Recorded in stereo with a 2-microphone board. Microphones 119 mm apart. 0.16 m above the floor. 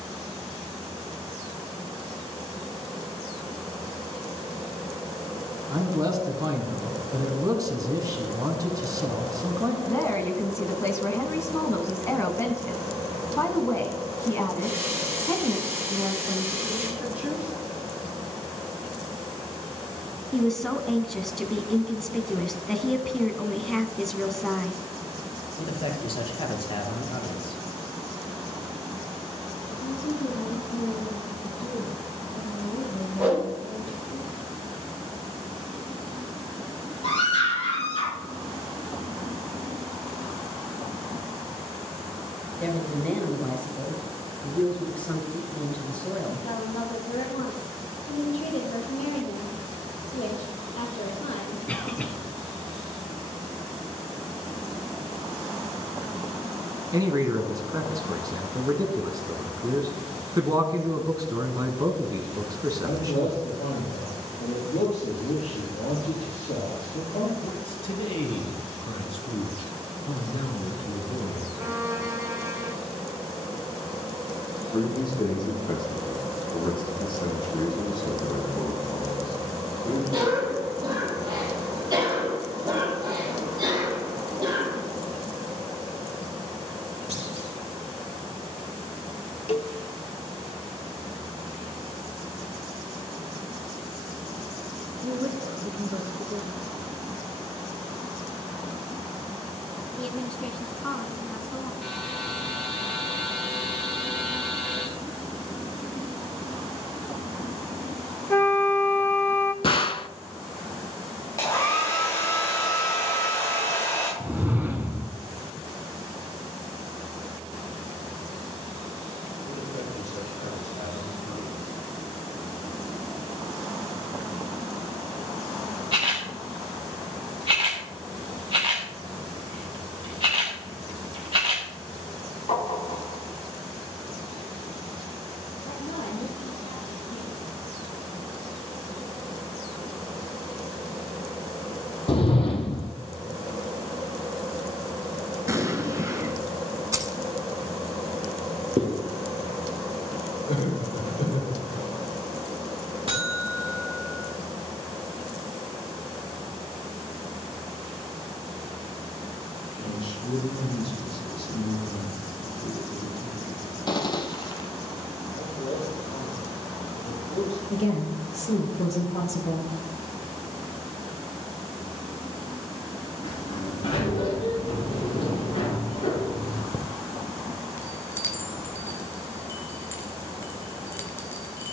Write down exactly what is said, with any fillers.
I'm blessed to find her, but it looks as if she wanted to sell some coin. There you can see the place where Henry Smallnose's arrow bent him. By the way, he added, Henry, he was so anxious to be inconspicuous that he appeared only half his real size. What effect do such habits have on others? There was a man on the bicycle. The wheels would have sunk deeply into the soil. Fell in love with her at once. He entreated her to marry him, which, after a time, any reader of this preface, for example, ridiculous though it appears, could walk into a bookstore and buy both of these books for seven shillings. And it looks as if she wanted to sell us for comforts today, cried Scrooge, calling downward to a boy. Through these days of festivals, the rest of the centuries also bring more calls. The administration's pause is not so long. An extraordinary instance of a single crime completed in a community. I'm blessed to find her, but it looks... Again, sleep was impossible.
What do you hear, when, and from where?
5.7 s a man speaking: 30° right (ahead or behind), 1.9 m
9.9 s a woman speaking: 25° left (ahead or behind), 1.5 m
14.6 s a running tap: 20° right (ahead or behind), 5 m
15.9 s a woman speaking: 15° right (ahead or behind), 7 m
20.3 s a woman speaking: 5° left (ahead or behind), 1.0 m
25.6 s a man speaking: 45° left (ahead or behind), 2.5 m
29.7 s a woman speaking: 65° left (ahead or behind), 6 m
33.2 s a whoosh: 15° right (ahead or behind), 5.5 m
37.0 s a scream: 65° left (ahead or behind), 6 m
42.6 s a woman speaking: 15° left (ahead or behind), 2.5 m
46.3 s a woman speaking: 75° left (ahead or behind), 4 m
51.7 s a cough: 10° left (ahead or behind), 3 m
56.9 s a man speaking: 30° right (ahead or behind), 1.4 m
62.8 s a man speaking: 80° left, 7 m
67.4 s a man speaking: 50° left (ahead or behind), 2.5 m
71.6 s a violin: 25° right (ahead or behind), 1.1 m
74.7 s a man speaking: 45° left (ahead or behind), 6 m
80.1 s a cough: 35° right (ahead or behind), 5 m
87.1 s a clunk: 60° right (ahead or behind), 3.5 m
89.5 s a cowbell: 60° left (ahead or behind), 0.6 m
95.0 s a woman speaking: 50° right (ahead or behind), 3 m
99.9 s a woman speaking: 10° left (ahead or behind), 1.5 m
101.8 s a buzzer: centre (ahead or behind), 7 m
108.3 s a flute: 20° left (ahead or behind), 0.8 m
109.6 s a gunshot: 50° left (ahead or behind), 0.6 m
111.4 s a hair dryer: 25° left (ahead or behind), 5 m
114.2 s a whoosh: 15° right (ahead or behind), 0.9 m
119.5 s a man speaking: 75° left (ahead or behind), 7 m
125.9 s a camera shutter: 45° right (ahead or behind), 3 m
132.5 s tapping: 85° left, 5.5 m
135.7 s a woman speaking: 80° left, 6.5 m
142.1 s a whoosh: 50° left (ahead or behind), 1.1 m
145.5 s an explosion: 25° right (ahead or behind), 0.9 m
146.9 s keys jangling: 30° right (ahead or behind), 0.9 m
148.8 s a zipper: 50° right (ahead or behind), 2.5 m
150.5 s laughter: 80° left, 7.5 m
153.1 s a buzzer: 45° right (ahead or behind), 2.5 m
159.8 s a man speaking: 55° left (ahead or behind), 7 m
163.9 s a gunshot: 40° left (ahead or behind), 1.0 m
165.3 s a man speaking: 70° left (ahead or behind), 6.5 m
167.7 s a woman speaking: 60° left (ahead or behind), 4 m
173.2 s a sliding door: 55° left (ahead or behind), 7 m
176.7 s a chime: 20° left (ahead or behind), 0.9 m